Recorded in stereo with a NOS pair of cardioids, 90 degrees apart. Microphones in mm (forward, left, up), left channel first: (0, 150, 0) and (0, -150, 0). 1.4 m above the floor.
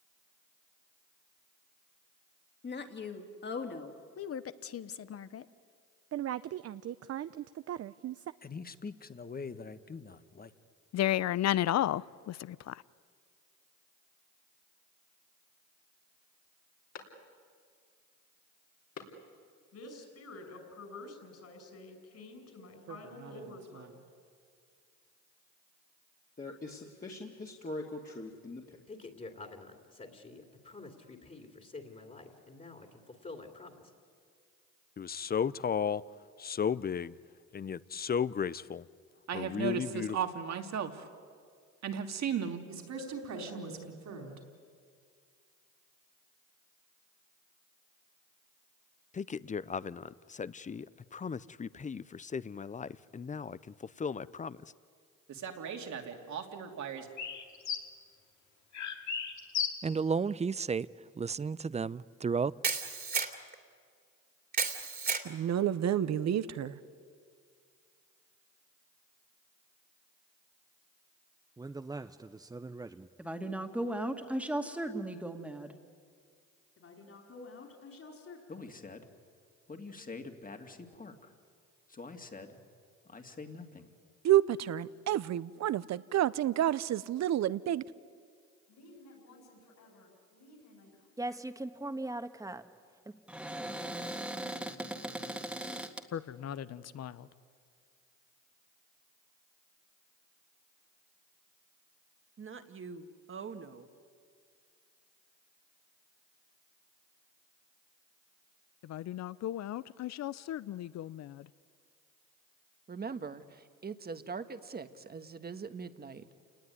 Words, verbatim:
Not you. Oh no. We were but two, said Margaret. Then Raggedy Andy climbed into the gutter himself. And he speaks in a way that I do not like. There are none at all, was the reply. This spirit of perverseness, I say, came to my final overthrow. There is sufficient historical truth in the picture. Take it, dear Avenant, said she. I promised to repay you for saving my life, and now I can fulfill my promise. He was so tall, so big, and yet so graceful. I have really noticed this beautiful. often myself, and have seen them. His first impression was confirmed. Take it, dear Avenant, said she. I promised to repay you for saving my life, and now I can fulfill my promise. The separation of it often requires... And alone he sate, listening to them throughout... And none of them believed her. When the last of the Southern Regiment... If I do not go out, I shall certainly go mad. If I do not go out, I shall certainly... Billy said, what do you say to Battersea Park? So I said, I say nothing. Jupiter and every one of the gods and goddesses, little and big. Leave him at once and forever. Leave him and... Yes, you can pour me out a cup. And... Parker nodded and smiled. Not you. Oh, no. If I do not go out, I shall certainly go mad. Remember, it's as dark at six as it is at midnight.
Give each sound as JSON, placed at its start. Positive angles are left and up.
{"t": 2.6, "sound": "a woman speaking", "azimuth_deg": 35, "distance_m": 3.0}
{"t": 4.2, "sound": "a woman speaking", "azimuth_deg": 50, "distance_m": 1.1}
{"t": 6.1, "sound": "a woman speaking", "azimuth_deg": -55, "distance_m": 0.6}
{"t": 8.4, "sound": "a man speaking", "azimuth_deg": 30, "distance_m": 1.3}
{"t": 10.9, "sound": "a woman speaking", "azimuth_deg": 60, "distance_m": 0.6}
{"t": 16.9, "sound": "a clap", "azimuth_deg": 60, "distance_m": 4.0}
{"t": 19.7, "sound": "a woman speaking", "azimuth_deg": 60, "distance_m": 6.5}
{"t": 22.9, "sound": "a man speaking", "azimuth_deg": -60, "distance_m": 2.5}
{"t": 26.4, "sound": "a man speaking", "azimuth_deg": 30, "distance_m": 2.5}
{"t": 28.9, "sound": "a man speaking", "azimuth_deg": 25, "distance_m": 3.0}
{"t": 35.0, "sound": "a man speaking", "azimuth_deg": 30, "distance_m": 0.6}
{"t": 39.3, "sound": "a woman speaking", "azimuth_deg": -60, "distance_m": 2.5}
{"t": 42.7, "sound": "a woman speaking", "azimuth_deg": -65, "distance_m": 4.0}
{"t": 49.1, "sound": "a man speaking", "azimuth_deg": 25, "distance_m": 0.6}
{"t": 55.3, "sound": "a man speaking", "azimuth_deg": -65, "distance_m": 3.0}
{"t": 57.2, "sound": "a bird", "azimuth_deg": 70, "distance_m": 2.5}
{"t": 59.8, "sound": "a man speaking", "azimuth_deg": -25, "distance_m": 0.5}
{"t": 62.6, "sound": "a camera shutter", "azimuth_deg": -30, "distance_m": 2.5}
{"t": 65.2, "sound": "a woman speaking", "azimuth_deg": -60, "distance_m": 0.9}
{"t": 71.6, "sound": "a man speaking", "azimuth_deg": -10, "distance_m": 0.7}
{"t": 73.2, "sound": "a woman speaking", "azimuth_deg": -5, "distance_m": 2.0}
{"t": 76.8, "sound": "a woman speaking", "azimuth_deg": 50, "distance_m": 5.0}
{"t": 78.5, "sound": "a man speaking", "azimuth_deg": 30, "distance_m": 2.5}
{"t": 84.2, "sound": "a woman speaking", "azimuth_deg": -65, "distance_m": 0.8}
{"t": 88.7, "sound": "a woman speaking", "azimuth_deg": 65, "distance_m": 8.0}
{"t": 91.2, "sound": "a woman speaking", "azimuth_deg": -10, "distance_m": 1.5}
{"t": 93.3, "sound": "a cupboard door", "azimuth_deg": -5, "distance_m": 1.8}
{"t": 96.1, "sound": "a man speaking", "azimuth_deg": 60, "distance_m": 1.0}
{"t": 102.4, "sound": "a woman speaking", "azimuth_deg": -40, "distance_m": 1.9}
{"t": 108.8, "sound": "a woman speaking", "azimuth_deg": 60, "distance_m": 0.6}
{"t": 112.9, "sound": "a woman speaking", "azimuth_deg": -30, "distance_m": 1.4}